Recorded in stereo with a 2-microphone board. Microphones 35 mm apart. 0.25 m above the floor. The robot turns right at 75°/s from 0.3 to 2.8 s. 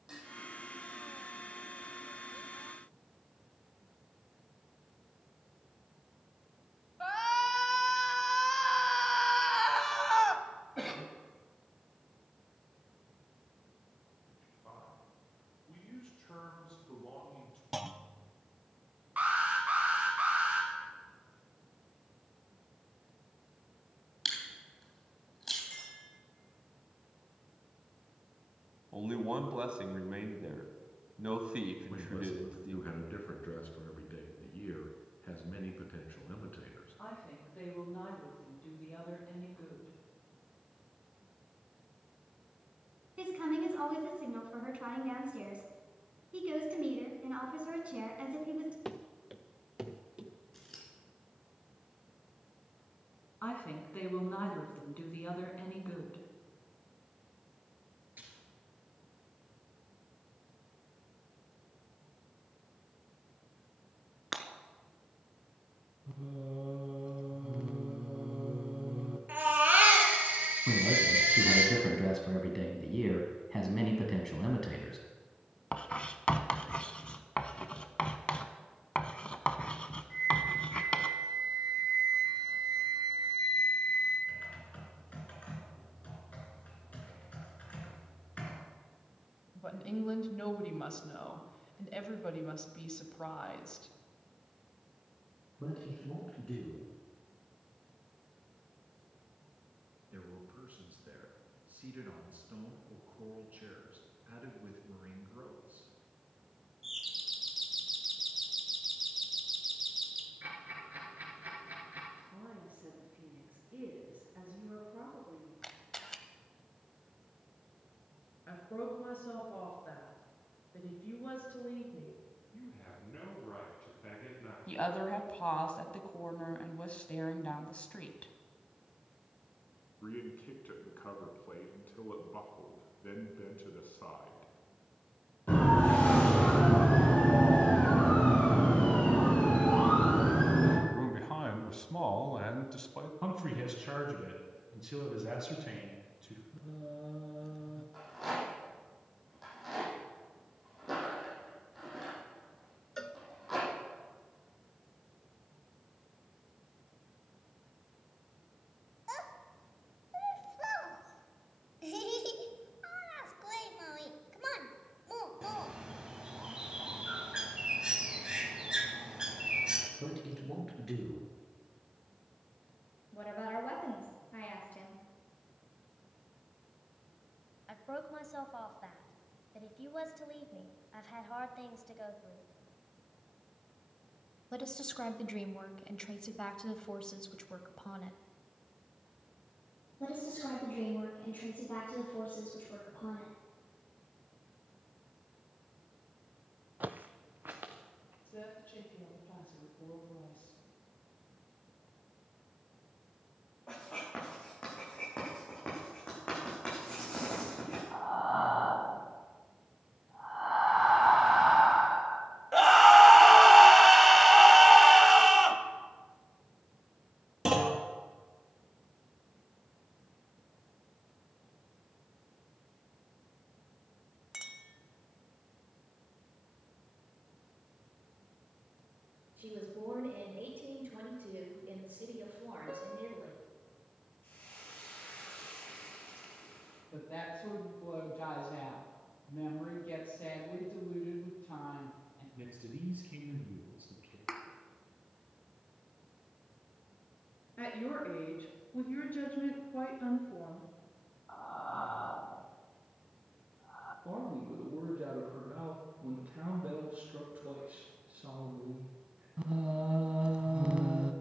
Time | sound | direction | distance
0.1 | dishes clattering | 25° right (ahead or behind) | 7 m
7.0 | a shout | 10° left (ahead or behind) | 1.1 m
10.8 | a cough | 5° left (ahead or behind) | 1.4 m
14.3 | a man speaking | 30° left (ahead or behind) | 6.5 m
17.7 | a clunk | 10° right (ahead or behind) | 0.5 m
19.2 | an alarm | 50° right (ahead or behind) | 3.5 m
24.2 | a camera shutter | 10° left (ahead or behind) | 3 m
25.7 | a clink | 45° left (ahead or behind) | 4 m
28.9 | a man speaking | 35° right (ahead or behind) | 1.4 m
31.9 | a man speaking | 65° left (ahead or behind) | 3 m
37.0 | a woman speaking | 50° left (ahead or behind) | 7.5 m
43.2 | a woman speaking | 40° right (ahead or behind) | 3 m
48.9 | running footsteps | 10° left (ahead or behind) | 0.9 m
50.5 | scissors | 10° left (ahead or behind) | 3.5 m
53.4 | a woman speaking | 60° left (ahead or behind) | 2.5 m
58.2 | a splash | 70° right (ahead or behind) | 3.5 m
64.3 | breaking glass | 5° right (ahead or behind) | 1.1 m
66.1 | singing | 30° right (ahead or behind) | 1.9 m
69.3 | a baby crying | 70° right (ahead or behind) | 3 m
70.7 | a man speaking | 10° left (ahead or behind) | 1.7 m
75.7 | writing | 35° left (ahead or behind) | 0.8 m
80.1 | a flute | 15° left (ahead or behind) | 2.5 m
84.3 | typing on a keyboard | 45° left (ahead or behind) | 3 m
89.5 | a woman speaking | 20° left (ahead or behind) | 1.3 m
95.6 | a man speaking | 25° left (ahead or behind) | 3 m
100.1 | a man speaking | 55° right (ahead or behind) | 3.5 m
106.8 | a doorbell | 10° right (ahead or behind) | 1.5 m
110.4 | ticking | 70° right (ahead or behind) | 4 m
112.3 | a woman speaking | 55° right (ahead or behind) | 4.5 m
115.6 | a camera shutter | 15° left (ahead or behind) | 1.0 m
118.5 | a woman speaking | 70° left (ahead or behind) | 4 m
122.5 | a man speaking | 55° left (ahead or behind) | 3 m
124.7 | a woman speaking | 40° left (ahead or behind) | 1.4 m
130.0 | a man speaking | 60° left (ahead or behind) | 2 m
135.5 | a siren | 70° left (ahead or behind) | 7.5 m
140.9 | a man speaking | 20° left (ahead or behind) | 1.3 m
143.2 | a man speaking | 15° right (ahead or behind) | 2 m
146.5 | singing | 20° left (ahead or behind) | 1.3 m
147.9 | a rattle | 5° left (ahead or behind) | 6.5 m
153.0 | a cowbell | 15° left (ahead or behind) | 0.8 m
159.1 | a child speaking | 5° right (ahead or behind) | 1.1 m
165.4 | a bird | 25° right (ahead or behind) | 1.9 m
170.0 | a man speaking | centre (ahead or behind) | 4 m
173.1 | a woman speaking | 65° left (ahead or behind) | 3.5 m
177.7 | a woman speaking | 5° left (ahead or behind) | 1.0 m
184.5 | a woman speaking | 25° left (ahead or behind) | 0.9 m
190.0 | a woman speaking | 75° left (ahead or behind) | 6 m
196.8 | footsteps | 60° right (ahead or behind) | 0.5 m
198.2 | a woman speaking | 80° left | 6.5 m
203.7 | writing | 30° left (ahead or behind) | 7.5 m
207.9 | breathing | 10° right (ahead or behind) | 1.3 m
212.5 | a scream | centre (ahead or behind) | 1.0 m
217.4 | a clunk | 15° right (ahead or behind) | 2.5 m
224.3 | a clink | 15° right (ahead or behind) | 1.0 m
229.4 | a woman speaking | 75° right (ahead or behind) | 5 m
232.7 | a piano | 35° right (ahead or behind) | 2.5 m
234.2 | frying | 75° left (ahead or behind) | 3.5 m
236.9 | a woman speaking | 80° left | 7 m
242.3 | a man speaking | 60° right (ahead or behind) | 4 m
244.3 | a thud | 15° left (ahead or behind) | 1.1 m
247.6 | a woman speaking | 60° left (ahead or behind) | 3.5 m
251.3 | breathing | 25° left (ahead or behind) | 0.8 m
254.1 | a man speaking | 45° right (ahead or behind) | 3.5 m
259.4 | singing | 35° right (ahead or behind) | 1.1 m